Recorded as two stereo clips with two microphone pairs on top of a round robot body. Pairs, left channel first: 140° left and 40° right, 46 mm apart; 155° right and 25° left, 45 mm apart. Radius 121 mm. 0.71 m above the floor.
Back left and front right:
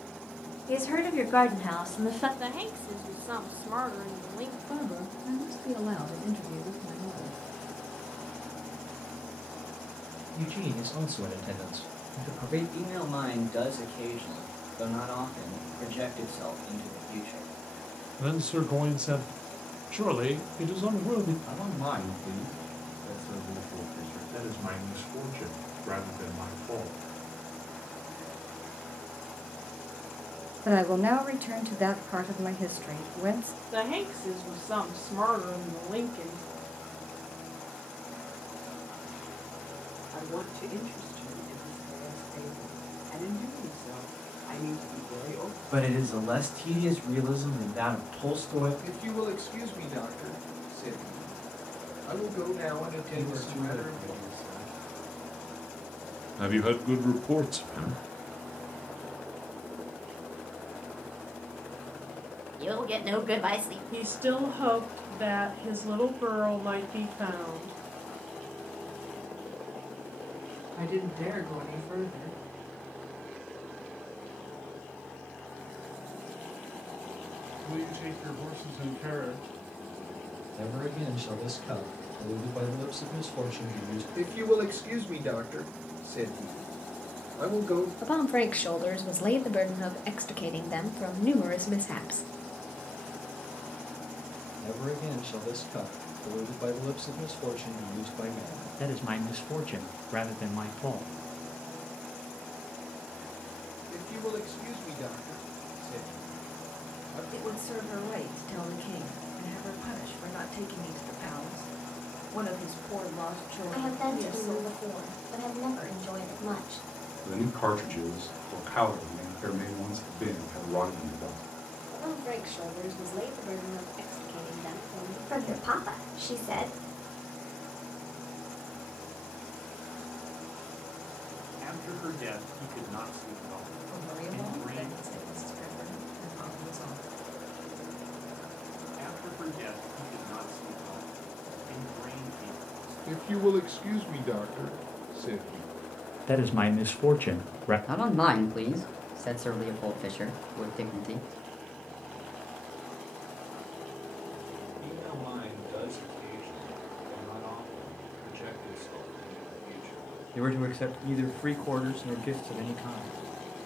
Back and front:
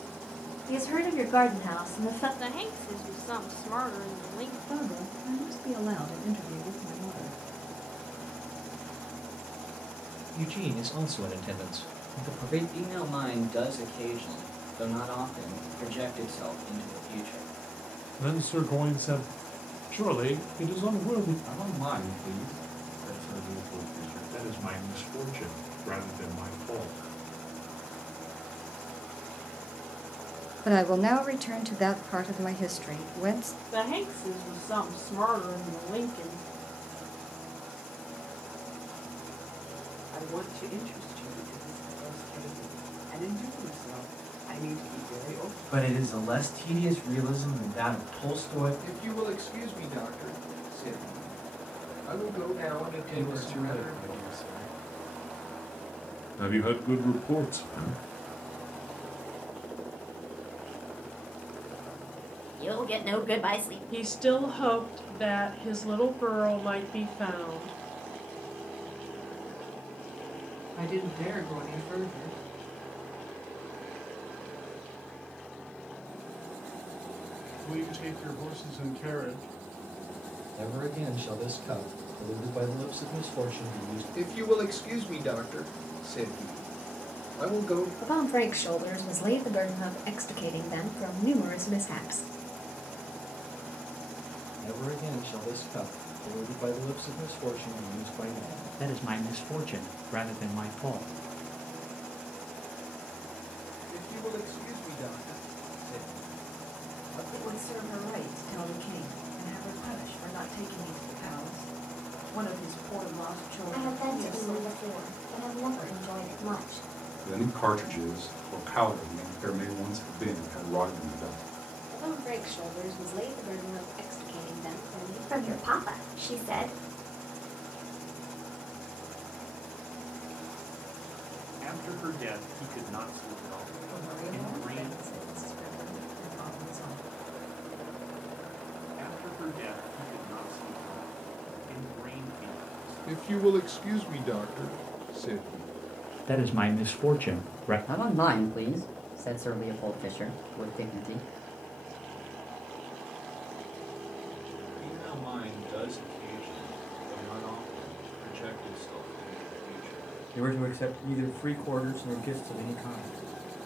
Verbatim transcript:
He has heard of your garden house and the fact that Hank says you sound smarter than Link. Barbara, I must be allowed an interview with my mother. Eugene is also in attendance. The female mind does occasionally, though not often, project itself into the future. Then Sir Gawain said, surely it is unworthy. I don't mind, please. That's a beautiful picture. That is my misfortune, rather than my fault. But I will now return to that part of my history, whence the Hankses was some smarter than the Lincoln. I want to interest you in this last table, and in doing so, I need to be very open. But it is a less tedious realism than that of Tolstoy. If you will excuse me, Doctor, sit. I will go now and attend to some other things. Have you had good reports, man? You'll get no good by sleep. He still hoped that his little girl might be found. I didn't dare go any further. Will you take your horses and carriage? Never again shall this cup, polluted by the lips of misfortune, be used. If you will excuse me, Doctor, said he, I will go. Upon Frank's shoulders was laid the burden of extricating them from numerous mishaps. Never again shall this cup, polluted by the lips of misfortune, be used by man. That is my misfortune, rather than my fault. If you will excuse me, Doctor, said he. It would serve her right to tell the king, and have her punished for not taking me to the palace. One of his poor lost children. I have been to England before, but have never enjoyed it much. Then cartridges, or powder, there may once have been, had rotted in the dust. On Frank's shoulders was laid the burden of extricating them from me. From your papa, she said. After her death, he could not sleep at all. After her death, he could not sleep at all. In brain fever. If you will excuse me, Doctor, said he. That is my misfortune. Right. I'm on mine, please, said Sir Leopold Fisher, with dignity. Female mind does occasionally, but not often, project itself into the future. They were to accept neither free quarters nor gifts of any kind.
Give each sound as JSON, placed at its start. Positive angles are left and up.
{"t": 0.7, "sound": "a woman speaking", "azimuth_deg": 175, "distance_m": 0.9}
{"t": 2.4, "sound": "a woman speaking", "azimuth_deg": -70, "distance_m": 0.5}
{"t": 4.7, "sound": "a woman speaking", "azimuth_deg": 40, "distance_m": 0.6}
{"t": 10.3, "sound": "a man speaking", "azimuth_deg": 0, "distance_m": 0.8}
{"t": 12.7, "sound": "a man speaking", "azimuth_deg": 115, "distance_m": 1.4}
{"t": 18.2, "sound": "a man speaking", "azimuth_deg": -90, "distance_m": 0.7}
{"t": 21.4, "sound": "a man speaking", "azimuth_deg": 110, "distance_m": 1.5}
{"t": 24.3, "sound": "a man speaking", "azimuth_deg": -40, "distance_m": 1.2}
{"t": 30.6, "sound": "a woman speaking", "azimuth_deg": -20, "distance_m": 0.5}
{"t": 33.7, "sound": "a woman speaking", "azimuth_deg": -90, "distance_m": 0.6}
{"t": 40.1, "sound": "a woman speaking", "azimuth_deg": 105, "distance_m": 1.4}
{"t": 45.7, "sound": "a man speaking", "azimuth_deg": -80, "distance_m": 1.3}
{"t": 48.8, "sound": "a man speaking", "azimuth_deg": 135, "distance_m": 1.5}
{"t": 53.1, "sound": "a man speaking", "azimuth_deg": -40, "distance_m": 0.8}
{"t": 56.4, "sound": "a man speaking", "azimuth_deg": -120, "distance_m": 0.5}
{"t": 62.6, "sound": "a man speaking", "azimuth_deg": -90, "distance_m": 0.7}
{"t": 63.9, "sound": "a woman speaking", "azimuth_deg": -65, "distance_m": 0.7}
{"t": 70.8, "sound": "a woman speaking", "azimuth_deg": -25, "distance_m": 1.1}
{"t": 77.6, "sound": "a man speaking", "azimuth_deg": -55, "distance_m": 1.4}
{"t": 80.5, "sound": "a man speaking", "azimuth_deg": 50, "distance_m": 1.1}
{"t": 84.2, "sound": "a man speaking", "azimuth_deg": -50, "distance_m": 1.3}
{"t": 88.0, "sound": "a woman speaking", "azimuth_deg": -175, "distance_m": 0.7}
{"t": 94.6, "sound": "a man speaking", "azimuth_deg": 160, "distance_m": 0.8}
{"t": 98.8, "sound": "a man speaking", "azimuth_deg": 110, "distance_m": 0.6}
{"t": 103.9, "sound": "a man speaking", "azimuth_deg": -140, "distance_m": 0.7}
{"t": 107.3, "sound": "a woman speaking", "azimuth_deg": -175, "distance_m": 0.9}
{"t": 113.7, "sound": "a woman speaking", "azimuth_deg": -150, "distance_m": 1.2}
{"t": 117.2, "sound": "a man speaking", "azimuth_deg": 105, "distance_m": 1.1}
{"t": 121.9, "sound": "a woman speaking", "azimuth_deg": 20, "distance_m": 1.3}
{"t": 125.3, "sound": "a woman speaking", "azimuth_deg": 40, "distance_m": 1.2}
{"t": 131.6, "sound": "a man speaking", "azimuth_deg": 15, "distance_m": 0.9}
{"t": 133.9, "sound": "a woman speaking", "azimuth_deg": -145, "distance_m": 1.1}
{"t": 139.0, "sound": "a man speaking", "azimuth_deg": 20, "distance_m": 1.0}
{"t": 143.1, "sound": "a man speaking", "azimuth_deg": -10, "distance_m": 0.5}
{"t": 146.3, "sound": "a man speaking", "azimuth_deg": 140, "distance_m": 0.6}
{"t": 147.9, "sound": "a man speaking", "azimuth_deg": -140, "distance_m": 0.7}
{"t": 154.8, "sound": "a man speaking", "azimuth_deg": -40, "distance_m": 1.2}
{"t": 160.3, "sound": "a man speaking", "azimuth_deg": -160, "distance_m": 0.7}